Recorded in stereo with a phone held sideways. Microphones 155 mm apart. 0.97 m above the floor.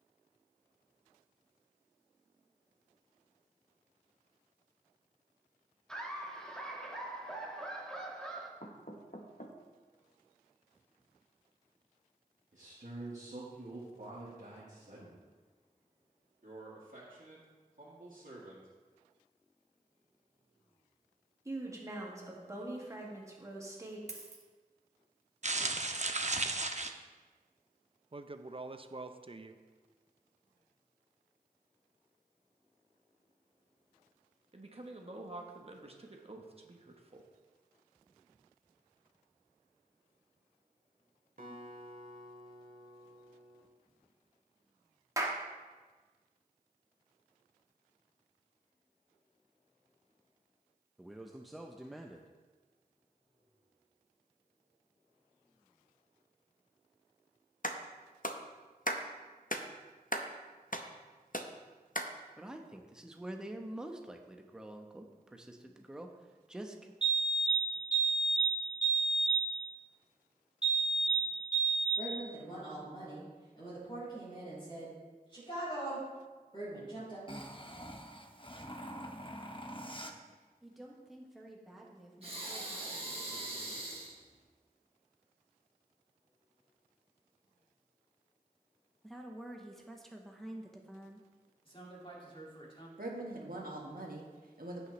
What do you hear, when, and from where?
5.9 s laughter: 5° left (ahead or behind), 1.7 m
8.6 s knocking: 65° left (ahead or behind), 1.1 m
12.5 s a man speaking: 50° right (ahead or behind), 1.7 m
16.4 s a man speaking: 60° right (ahead or behind), 2 m
21.4 s a woman speaking: 20° right (ahead or behind), 1.9 m
24.1 s a dropped coin: 45° right (ahead or behind), 1.3 m
25.4 s crumpling: 50° right (ahead or behind), 0.6 m
28.1 s a man speaking: 35° right (ahead or behind), 0.5 m
34.5 s a woman speaking: 40° right (ahead or behind), 0.9 m
41.4 s a guitar: 65° right (ahead or behind), 1.6 m
45.2 s a clap: 20° right (ahead or behind), 1.2 m
51.0 s a man speaking: centre (ahead or behind), 0.5 m
57.6 s a clap: 60° left (ahead or behind), 0.7 m
62.4 s a man speaking: 5° right (ahead or behind), 0.8 m
67.0 s a fire alarm: 5° right (ahead or behind), 2.5 m
72.0 s a woman speaking: 35° left (ahead or behind), 5 m
77.3 s snoring: 35° left (ahead or behind), 0.7 m
80.6 s a woman speaking: centre (ahead or behind), 1.5 m
82.2 s breathing: 40° right (ahead or behind), 3 m
89.0 s a woman speaking: centre (ahead or behind), 0.8 m
91.7 s a man speaking: 35° left (ahead or behind), 2 m
93.0 s a woman speaking: 70° right (ahead or behind), 1.7 m